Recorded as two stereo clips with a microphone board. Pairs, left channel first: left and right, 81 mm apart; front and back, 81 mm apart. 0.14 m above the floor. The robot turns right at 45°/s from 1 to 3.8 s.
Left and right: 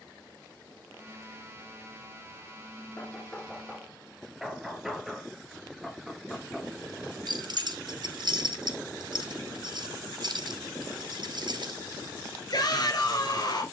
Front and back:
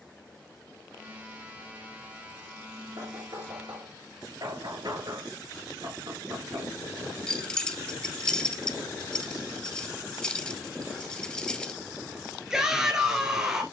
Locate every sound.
3.0 s knocking: 145° left, 2.5 m; by 6.7 s 175° right, 2.5 m
7.3 s keys jangling: 75° right, 1.6 m
12.5 s a shout: 100° left, 2.5 m